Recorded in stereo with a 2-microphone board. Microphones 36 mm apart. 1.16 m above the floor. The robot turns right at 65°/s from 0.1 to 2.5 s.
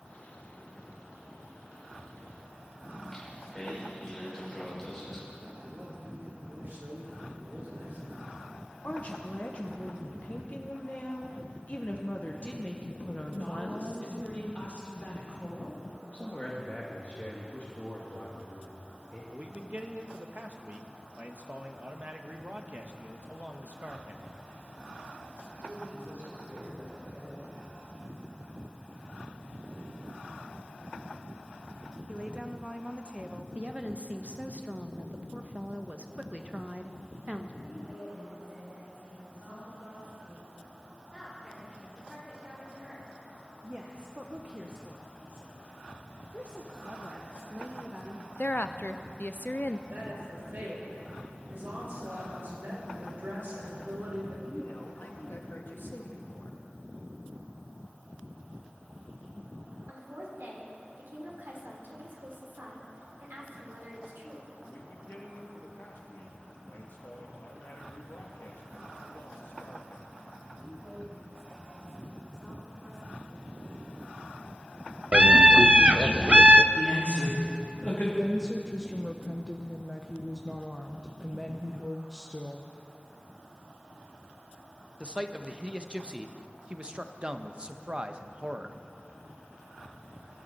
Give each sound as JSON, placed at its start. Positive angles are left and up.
{"t": 2.9, "sound": "singing", "side_deg": 15, "distance_m": 5.0}
{"t": 5.3, "sound": "a man speaking", "side_deg": -70, "distance_m": 3.5}
{"t": 8.8, "sound": "a woman speaking", "side_deg": 40, "distance_m": 1.0}
{"t": 13.2, "sound": "a woman speaking", "side_deg": 40, "distance_m": 2.5}
{"t": 16.0, "sound": "a man speaking", "side_deg": 45, "distance_m": 1.6}
{"t": 19.3, "sound": "a man speaking", "side_deg": -45, "distance_m": 1.1}
{"t": 25.6, "sound": "a woman speaking", "side_deg": -50, "distance_m": 7.0}
{"t": 32.1, "sound": "a woman speaking", "side_deg": -25, "distance_m": 0.8}
{"t": 33.5, "sound": "a woman speaking", "side_deg": -40, "distance_m": 1.0}
{"t": 37.6, "sound": "a woman speaking", "side_deg": -45, "distance_m": 6.5}
{"t": 41.1, "sound": "a woman speaking", "side_deg": -20, "distance_m": 4.0}
{"t": 43.6, "sound": "a woman speaking", "side_deg": -40, "distance_m": 0.9}
{"t": 48.4, "sound": "a woman speaking", "side_deg": 55, "distance_m": 0.5}
{"t": 49.9, "sound": "a woman speaking", "side_deg": -70, "distance_m": 5.5}
{"t": 54.5, "sound": "a man speaking", "side_deg": 75, "distance_m": 2.0}
{"t": 59.9, "sound": "a woman speaking", "side_deg": -75, "distance_m": 3.5}
{"t": 64.6, "sound": "a man speaking", "side_deg": 70, "distance_m": 2.0}
{"t": 70.6, "sound": "a woman speaking", "side_deg": 5, "distance_m": 6.0}
{"t": 75.1, "sound": "a scream", "side_deg": -30, "distance_m": 0.6}
{"t": 76.7, "sound": "a man speaking", "side_deg": 45, "distance_m": 2.5}
{"t": 78.2, "sound": "a woman speaking", "side_deg": 15, "distance_m": 0.7}
{"t": 85.0, "sound": "a man speaking", "side_deg": -30, "distance_m": 0.8}